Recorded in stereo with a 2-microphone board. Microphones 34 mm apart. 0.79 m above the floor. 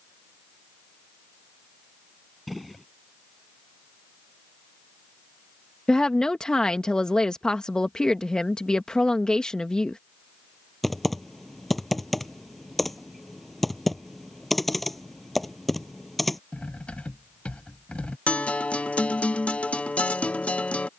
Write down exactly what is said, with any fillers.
To have no tie until as late as possible appeared to him to be a prolongation of youth.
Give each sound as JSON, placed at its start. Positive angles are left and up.
{"t": 2.5, "sound": "a gunshot", "side_deg": 5}
{"t": 5.9, "sound": "a woman speaking", "side_deg": 25}
{"t": 10.8, "sound": "typing on a keyboard", "side_deg": 0}
{"t": 16.5, "sound": "cutlery clinking", "side_deg": 35}
{"t": 18.3, "sound": "a guitar", "side_deg": 40}